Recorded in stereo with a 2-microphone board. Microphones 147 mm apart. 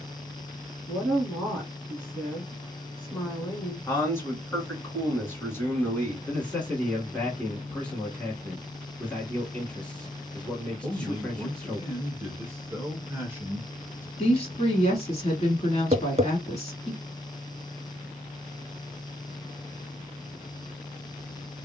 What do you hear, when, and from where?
0.9 s a woman speaking: 10° left (ahead or behind), 1.4 m
3.9 s a man speaking: 15° left (ahead or behind), 1.4 m
6.3 s a man speaking: 10° left (ahead or behind), 1.1 m
10.8 s a man speaking: 15° right (ahead or behind), 1.6 m
14.2 s a woman speaking: 40° left (ahead or behind), 1.3 m
15.9 s tapping: 45° right (ahead or behind), 0.5 m